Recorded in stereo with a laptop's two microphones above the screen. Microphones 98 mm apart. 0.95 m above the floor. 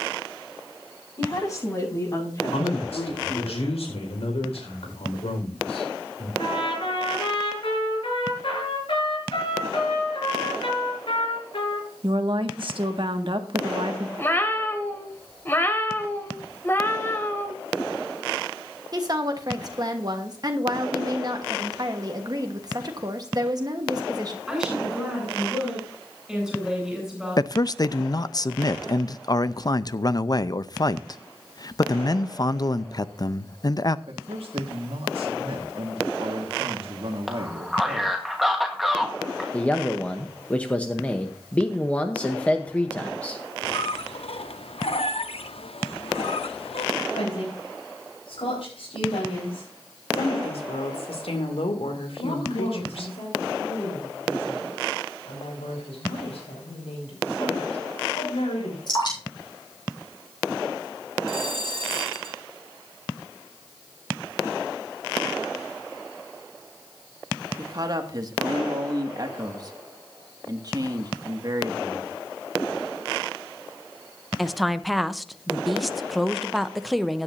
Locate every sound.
1.2 s a woman speaking: 35° left (ahead or behind), 9 m; by 3.5 s 45° left (ahead or behind), 8 m
2.5 s a man speaking: 80° left, 4.5 m
6.4 s a trumpet: 65° left (ahead or behind), 6 m
12.0 s a woman speaking: 60° right (ahead or behind), 1.8 m
14.2 s a cat meowing: 25° left (ahead or behind), 1.3 m
18.9 s a woman speaking: 40° right (ahead or behind), 1.2 m
24.5 s a woman speaking: 5° right (ahead or behind), 8 m
27.4 s a man speaking: 40° left (ahead or behind), 0.6 m
34.1 s a man speaking: 70° right (ahead or behind), 1.7 m
37.3 s a man speaking: centre (ahead or behind), 1.3 m
39.5 s a man speaking: 15° left (ahead or behind), 0.8 m
43.6 s a squeak: 75° left (ahead or behind), 0.9 m
47.2 s a woman speaking: 70° left (ahead or behind), 5 m
50.1 s a woman speaking: 75° left (ahead or behind), 2.5 m
52.2 s a woman speaking: 80° left, 6.5 m
58.9 s dripping: 45° left (ahead or behind), 9.5 m
61.3 s a bell: 65° right (ahead or behind), 2 m
67.6 s a man speaking: 40° right (ahead or behind), 1.9 m
74.4 s a woman speaking: centre (ahead or behind), 0.7 m